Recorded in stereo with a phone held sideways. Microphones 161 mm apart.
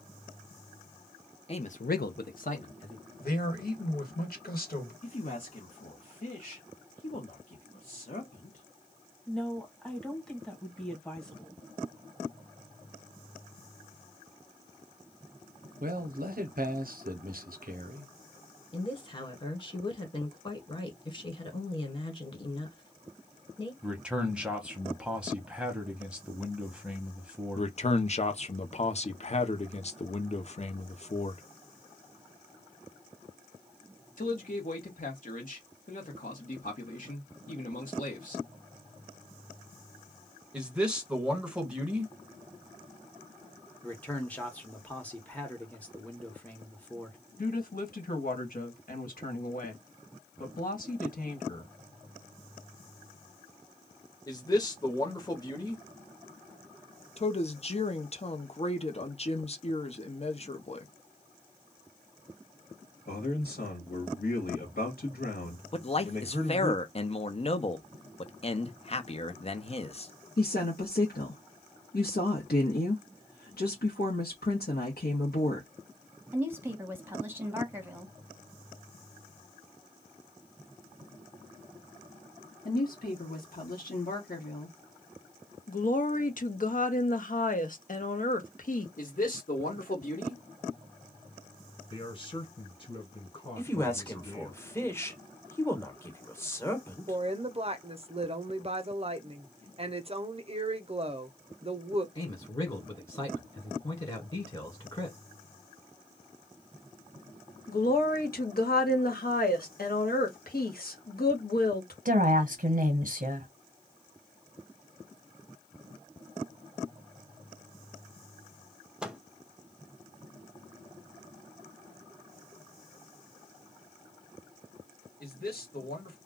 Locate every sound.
1.5 s a man speaking: 40° left (ahead or behind), 0.7 m; by 3.0 s 35° left (ahead or behind), 1.0 m
3.2 s a man speaking: 70° left (ahead or behind), 1.4 m
5.0 s a man speaking: 55° left (ahead or behind), 0.9 m
9.3 s a woman speaking: 5° left (ahead or behind), 1.2 m
15.8 s a man speaking: 65° right (ahead or behind), 0.7 m
18.7 s a woman speaking: 30° left (ahead or behind), 1.2 m
23.8 s a man speaking: 5° right (ahead or behind), 0.7 m
27.6 s a man speaking: 45° left (ahead or behind), 0.6 m
34.2 s a man speaking: 55° left (ahead or behind), 0.9 m
40.5 s a man speaking: 5° right (ahead or behind), 1.2 m
43.8 s a man speaking: 10° left (ahead or behind), 0.8 m
47.4 s a woman speaking: 65° left (ahead or behind), 1.5 m
54.3 s a man speaking: 25° left (ahead or behind), 0.8 m
57.2 s a woman speaking: 40° left (ahead or behind), 0.6 m
63.1 s a man speaking: 85° left, 1.1 m
65.7 s a man speaking: 40° left (ahead or behind), 0.5 m
70.4 s a woman speaking: 75° left (ahead or behind), 0.8 m
76.3 s a woman speaking: 15° right (ahead or behind), 0.9 m
82.7 s a woman speaking: 65° left (ahead or behind), 0.8 m
85.7 s a woman speaking: 60° left (ahead or behind), 0.7 m
89.0 s a man speaking: 55° left (ahead or behind), 1.1 m
91.9 s a man speaking: 35° left (ahead or behind), 1.3 m
93.6 s a man speaking: 15° left (ahead or behind), 1.0 m
97.1 s a woman speaking: 40° right (ahead or behind), 0.6 m
102.2 s a man speaking: 30° left (ahead or behind), 1.2 m
107.7 s a woman speaking: 70° left (ahead or behind), 1.2 m
112.0 s a woman speaking: 60° right (ahead or behind), 0.8 m
119.0 s a microwave: 5° right (ahead or behind), 0.6 m
125.2 s a man speaking: 75° left (ahead or behind), 1.4 m